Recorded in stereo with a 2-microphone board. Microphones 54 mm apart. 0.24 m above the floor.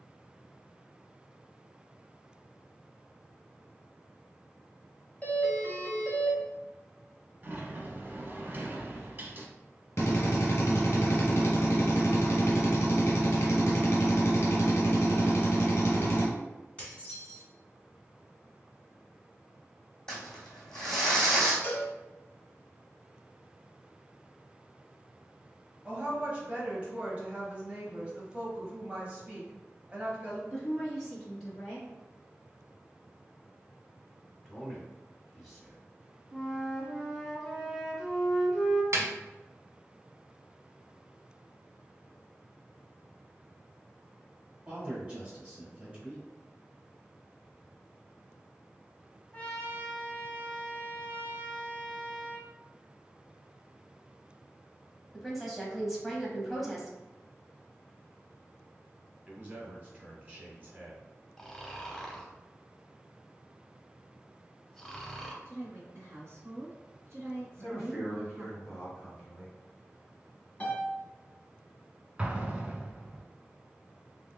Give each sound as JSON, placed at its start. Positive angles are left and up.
{"t": 5.2, "sound": "a doorbell", "side_deg": 20, "distance_m": 1.4}
{"t": 7.4, "sound": "a sliding door", "side_deg": -40, "distance_m": 0.8}
{"t": 10.0, "sound": "a drill", "side_deg": 55, "distance_m": 1.9}
{"t": 16.8, "sound": "dishes clattering", "side_deg": 25, "distance_m": 1.7}
{"t": 20.1, "sound": "crumpling", "side_deg": 10, "distance_m": 1.9}
{"t": 21.6, "sound": "a cowbell", "side_deg": 30, "distance_m": 0.9}
{"t": 25.9, "sound": "a woman speaking", "side_deg": -25, "distance_m": 1.0}
{"t": 30.5, "sound": "a woman speaking", "side_deg": 0, "distance_m": 1.5}
{"t": 34.5, "sound": "a man speaking", "side_deg": 5, "distance_m": 1.8}
{"t": 36.3, "sound": "a flute", "side_deg": -5, "distance_m": 0.8}
{"t": 38.9, "sound": "a snare drum", "side_deg": -60, "distance_m": 0.8}
{"t": 44.6, "sound": "a man speaking", "side_deg": -25, "distance_m": 1.9}
{"t": 49.3, "sound": "a trumpet", "side_deg": 20, "distance_m": 0.9}
{"t": 55.1, "sound": "a woman speaking", "side_deg": 0, "distance_m": 1.0}
{"t": 59.3, "sound": "a man speaking", "side_deg": -35, "distance_m": 1.3}
{"t": 61.4, "sound": "snoring", "side_deg": 5, "distance_m": 0.7}
{"t": 65.5, "sound": "a woman speaking", "side_deg": -50, "distance_m": 2.0}
{"t": 67.6, "sound": "a man speaking", "side_deg": -5, "distance_m": 1.8}
{"t": 70.6, "sound": "a piano", "side_deg": 30, "distance_m": 1.1}
{"t": 72.2, "sound": "an explosion", "side_deg": -20, "distance_m": 0.6}